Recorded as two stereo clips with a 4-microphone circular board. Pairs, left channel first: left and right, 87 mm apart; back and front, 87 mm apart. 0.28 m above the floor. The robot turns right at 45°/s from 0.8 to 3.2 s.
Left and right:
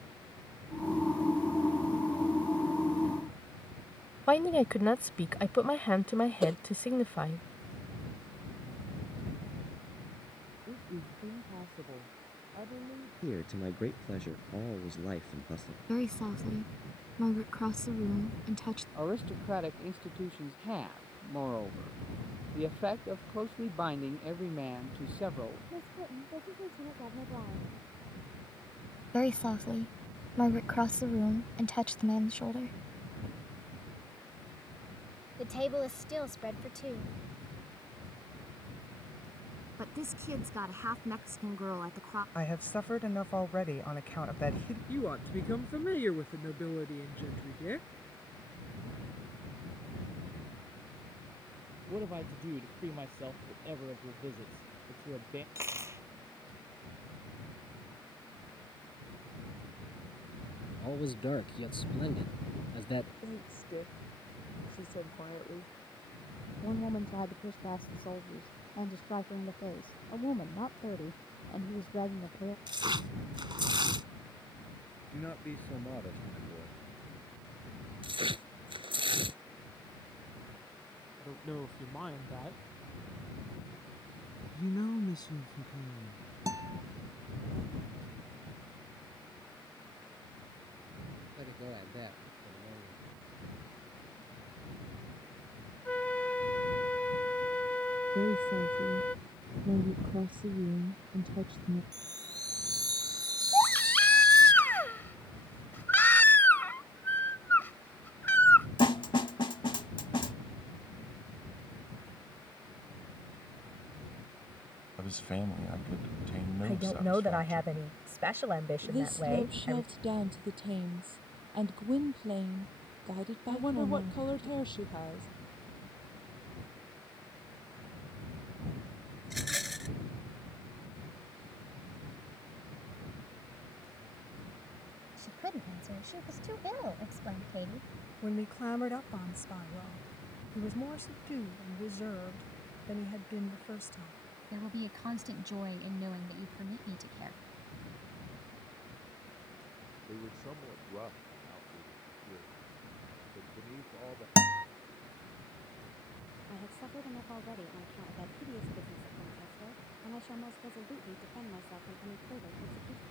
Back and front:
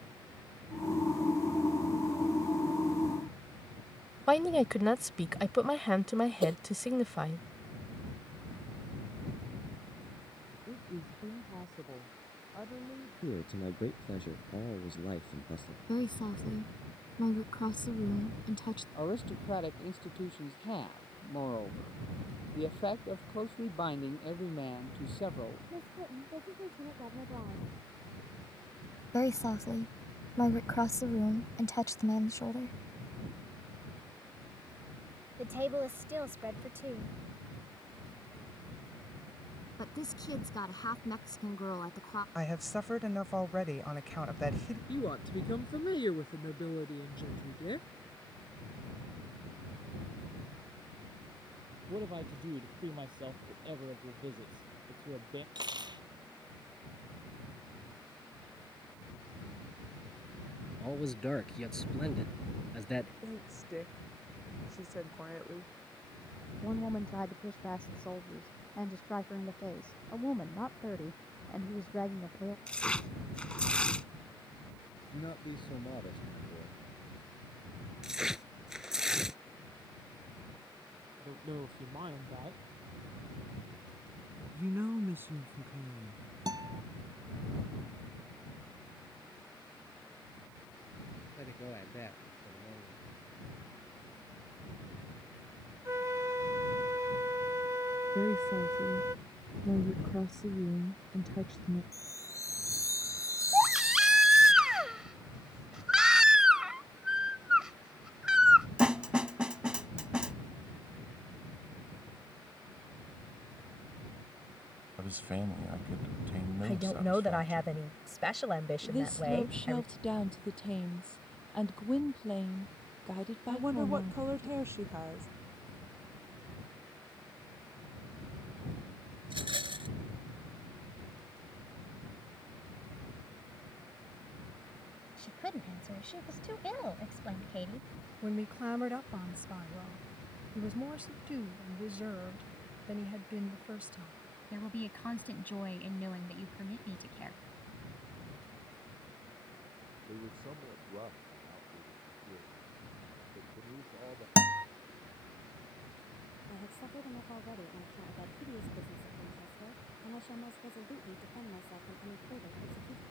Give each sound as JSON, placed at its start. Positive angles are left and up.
{"t": 4.3, "sound": "a woman speaking", "azimuth_deg": 90}
{"t": 6.4, "sound": "a whoosh", "azimuth_deg": -10}
{"t": 10.7, "sound": "a woman speaking", "azimuth_deg": -95}
{"t": 13.2, "sound": "a man speaking", "azimuth_deg": 175}
{"t": 15.9, "sound": "a woman speaking", "azimuth_deg": 175}
{"t": 18.9, "sound": "a man speaking", "azimuth_deg": -165}
{"t": 25.7, "sound": "a woman speaking", "azimuth_deg": -40}
{"t": 29.1, "sound": "a woman speaking", "azimuth_deg": 160}
{"t": 35.4, "sound": "a woman speaking", "azimuth_deg": 15}
{"t": 39.8, "sound": "a woman speaking", "azimuth_deg": -145}
{"t": 42.4, "sound": "a woman speaking", "azimuth_deg": 90}
{"t": 44.9, "sound": "a woman speaking", "azimuth_deg": 160}
{"t": 51.9, "sound": "a man speaking", "azimuth_deg": -25}
{"t": 55.5, "sound": "cutlery clinking", "azimuth_deg": -30}
{"t": 60.8, "sound": "a man speaking", "azimuth_deg": 95}
{"t": 63.2, "sound": "a woman speaking", "azimuth_deg": 90}
{"t": 66.6, "sound": "a woman speaking", "azimuth_deg": 105}
{"t": 72.7, "sound": "tearing paper", "azimuth_deg": -105}
{"t": 75.1, "sound": "a man speaking", "azimuth_deg": 160}
{"t": 78.0, "sound": "tearing paper", "azimuth_deg": -85}
{"t": 81.2, "sound": "a woman speaking", "azimuth_deg": 5}
{"t": 84.5, "sound": "a woman speaking", "azimuth_deg": 60}
{"t": 86.5, "sound": "a guitar", "azimuth_deg": -40}
{"t": 91.4, "sound": "a man speaking", "azimuth_deg": -120}
{"t": 95.8, "sound": "a flute", "azimuth_deg": 25}
{"t": 98.2, "sound": "a woman speaking", "azimuth_deg": -95}
{"t": 101.9, "sound": "a chime", "azimuth_deg": -130}
{"t": 103.5, "sound": "a baby crying", "azimuth_deg": 70}
{"t": 108.8, "sound": "a snare drum", "azimuth_deg": 80}
{"t": 115.0, "sound": "a man speaking", "azimuth_deg": 35}
{"t": 116.6, "sound": "a woman speaking", "azimuth_deg": -90}
{"t": 118.8, "sound": "a woman speaking", "azimuth_deg": -100}
{"t": 123.5, "sound": "a woman speaking", "azimuth_deg": 60}
{"t": 129.2, "sound": "a rattle", "azimuth_deg": 0}
{"t": 135.2, "sound": "a woman speaking", "azimuth_deg": -110}
{"t": 138.2, "sound": "a woman speaking", "azimuth_deg": 60}
{"t": 144.5, "sound": "a woman speaking", "azimuth_deg": -115}
{"t": 150.1, "sound": "a man speaking", "azimuth_deg": -10}
{"t": 154.4, "sound": "a guitar", "azimuth_deg": -45}
{"t": 156.5, "sound": "a woman speaking", "azimuth_deg": 170}